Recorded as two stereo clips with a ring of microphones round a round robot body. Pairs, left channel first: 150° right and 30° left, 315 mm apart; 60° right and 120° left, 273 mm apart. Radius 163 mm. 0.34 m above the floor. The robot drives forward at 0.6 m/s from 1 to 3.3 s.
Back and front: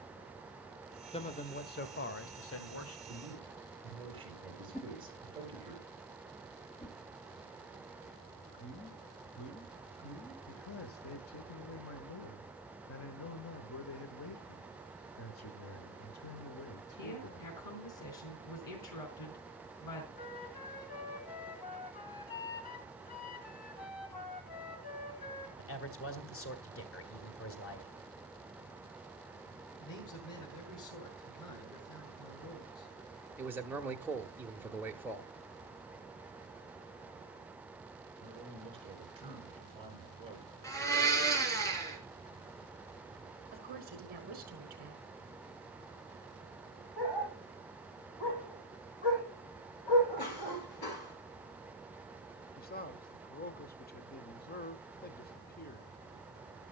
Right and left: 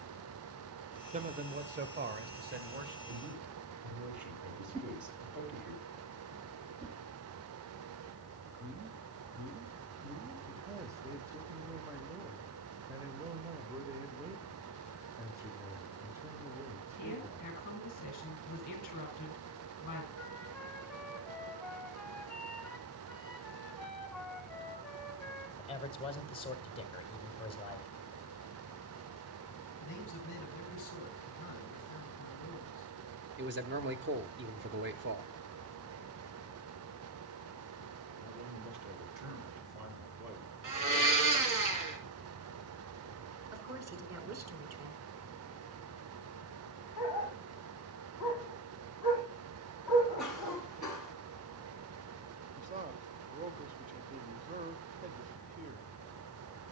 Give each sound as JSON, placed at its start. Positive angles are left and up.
{"t": 1.1, "sound": "a man speaking", "azimuth_deg": 155, "distance_m": 1.0}
{"t": 3.1, "sound": "a man speaking", "azimuth_deg": 105, "distance_m": 7.5}
{"t": 4.7, "sound": "a whoosh", "azimuth_deg": 165, "distance_m": 1.3}
{"t": 8.5, "sound": "a man speaking", "azimuth_deg": 165, "distance_m": 1.8}
{"t": 10.5, "sound": "a man speaking", "azimuth_deg": -165, "distance_m": 1.3}
{"t": 17.0, "sound": "a woman speaking", "azimuth_deg": -125, "distance_m": 4.5}
{"t": 20.1, "sound": "a flute", "azimuth_deg": -150, "distance_m": 2.0}
{"t": 25.6, "sound": "a man speaking", "azimuth_deg": -125, "distance_m": 2.0}
{"t": 29.8, "sound": "a man speaking", "azimuth_deg": -120, "distance_m": 4.5}
{"t": 33.4, "sound": "a man speaking", "azimuth_deg": 110, "distance_m": 1.5}
{"t": 38.2, "sound": "a man speaking", "azimuth_deg": 105, "distance_m": 5.5}
{"t": 40.6, "sound": "a blender", "azimuth_deg": 130, "distance_m": 3.0}
{"t": 43.5, "sound": "a woman speaking", "azimuth_deg": 90, "distance_m": 5.0}
{"t": 47.0, "sound": "a dog barking", "azimuth_deg": -160, "distance_m": 7.0}
{"t": 50.2, "sound": "a cough", "azimuth_deg": -150, "distance_m": 3.5}
{"t": 52.6, "sound": "a man speaking", "azimuth_deg": 165, "distance_m": 1.0}